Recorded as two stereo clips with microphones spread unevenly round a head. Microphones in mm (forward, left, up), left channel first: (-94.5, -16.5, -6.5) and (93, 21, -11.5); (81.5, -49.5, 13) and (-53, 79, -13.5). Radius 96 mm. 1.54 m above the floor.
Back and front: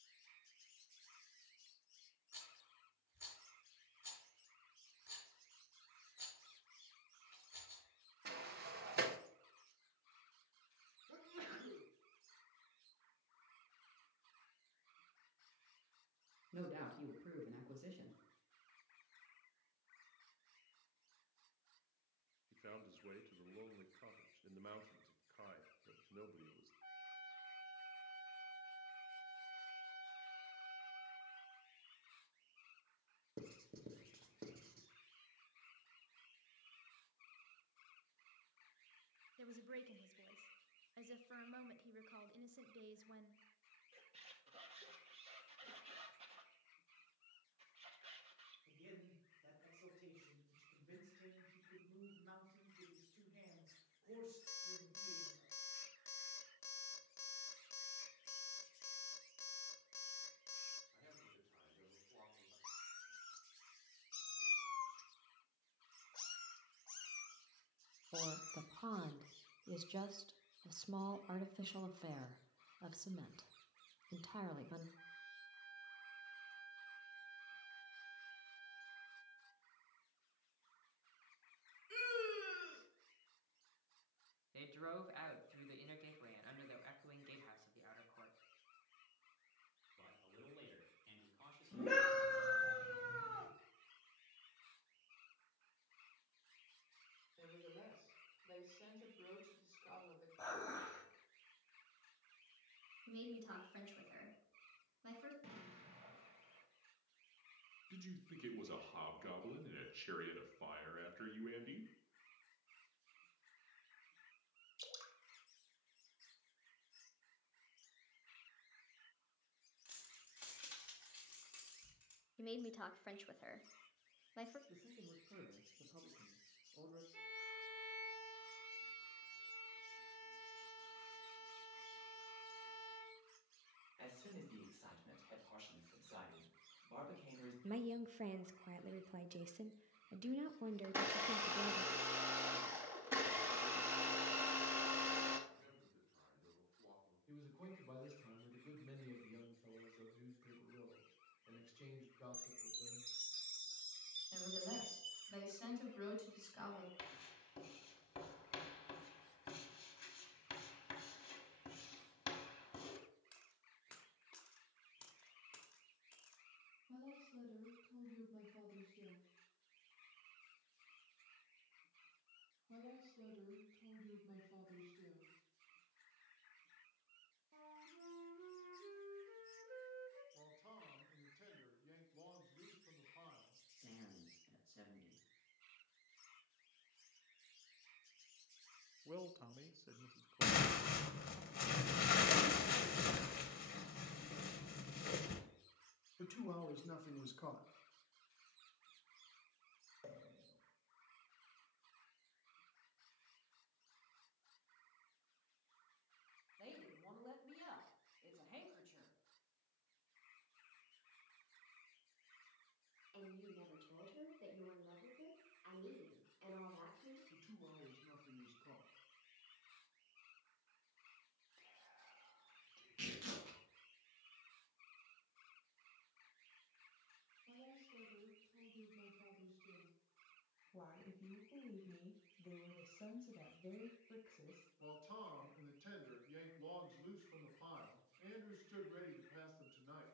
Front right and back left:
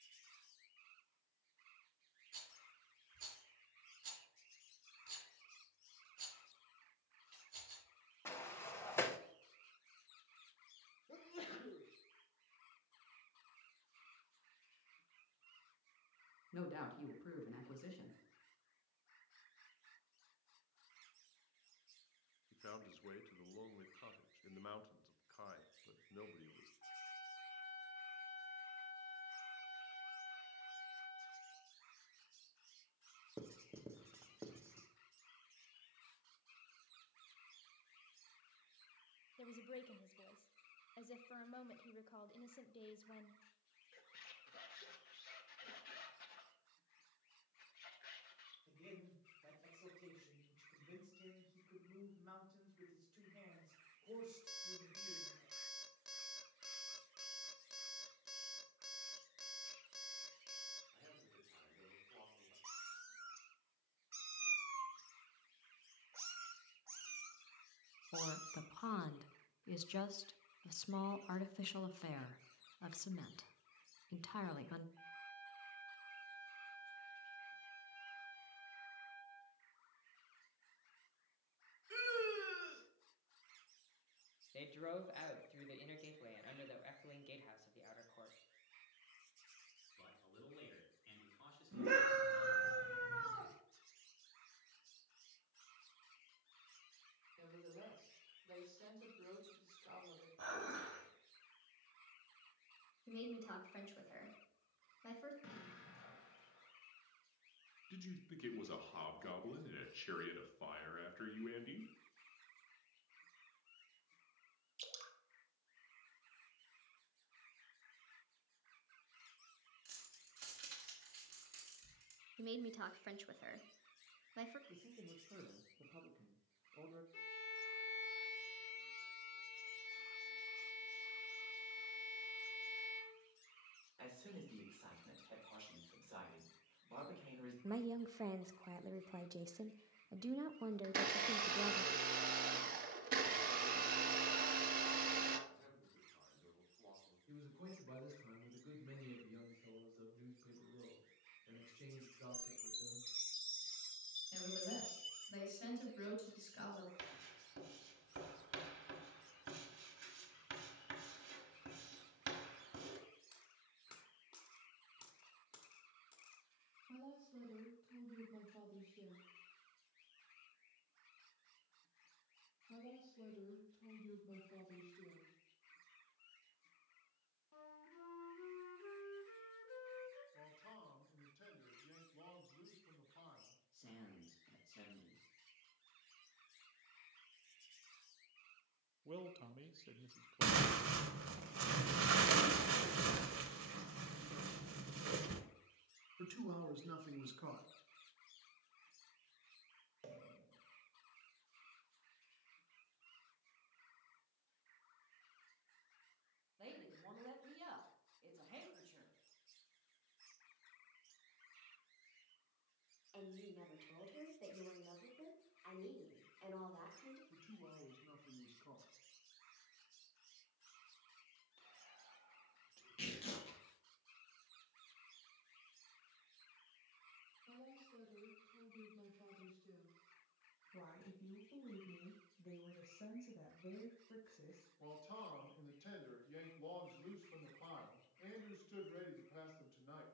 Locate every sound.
2.3 s a rattle: 90° left, 4.5 m
8.2 s a sliding door: 20° left, 0.7 m
11.1 s a sneeze: 15° left, 1.1 m
16.5 s a man speaking: 45° right, 1.5 m
22.5 s a man speaking: 35° right, 0.6 m
26.8 s a trumpet: 20° right, 1.4 m
33.4 s writing: 55° left, 0.7 m
39.4 s a woman speaking: 5° left, 0.6 m
43.9 s a squeak: 45° right, 0.8 m
48.7 s a man speaking: 65° left, 5 m
54.5 s an alarm clock: 120° right, 0.7 m
60.9 s a man speaking: 65° left, 4.5 m
62.6 s a cat meowing: 150° right, 1.0 m
68.1 s a woman speaking: 55° right, 0.5 m
75.0 s a trumpet: 25° left, 0.8 m
81.9 s a scream: 60° left, 2.5 m
84.5 s a man speaking: 10° left, 1.1 m
90.0 s a man speaking: 60° right, 2.5 m
91.7 s a scream: 100° left, 3 m
97.4 s a woman speaking: 90° left, 4.5 m
100.4 s dishes clattering: 115° left, 4.5 m
103.1 s a woman speaking: 30° left, 2.5 m
105.4 s an explosion: 50° right, 1.3 m
107.9 s a man speaking: 25° right, 1.3 m
114.8 s dripping: 80° left, 1.0 m
119.8 s keys jangling: 95° left, 2 m
122.4 s a woman speaking: 105° left, 0.5 m
124.7 s a man speaking: 70° left, 0.9 m
127.1 s a violin: 20° right, 3 m
134.0 s a man speaking: 70° left, 5.5 m
137.6 s a woman speaking: 60° left, 0.5 m
140.8 s a blender: 90° left, 0.9 m
145.5 s a man speaking: 55° left, 3.5 m
147.3 s a man speaking: 100° left, 4 m
152.3 s a chime: 35° left, 2 m
154.3 s a woman speaking: 75° right, 3.5 m
157.0 s writing: 135° left, 1.4 m
163.3 s a dropped coin: 90° right, 1.3 m
166.9 s a woman speaking: 50° left, 2.5 m
172.7 s a woman speaking: 10° right, 3 m
177.5 s a flute: 35° right, 0.8 m
180.3 s a man speaking: 60° right, 1.8 m
183.7 s a man speaking: 35° right, 2 m
189.1 s a man speaking: 80° left, 0.6 m
190.4 s tearing paper: 150° left, 0.9 m
196.2 s a man speaking: 115° left, 1.3 m
200.0 s a pop: 85° left, 0.7 m
206.6 s a woman speaking: 75° left, 2 m
213.1 s a woman speaking: 45° left, 4 m
217.3 s a man speaking: 25° right, 2 m
221.6 s whispering: 80° left, 1.3 m
223.0 s tearing paper: 15° left, 2 m
227.5 s a woman speaking: 70° left, 5.5 m
230.7 s a woman speaking: 90° right, 1.5 m
234.8 s a man speaking: 10° right, 3 m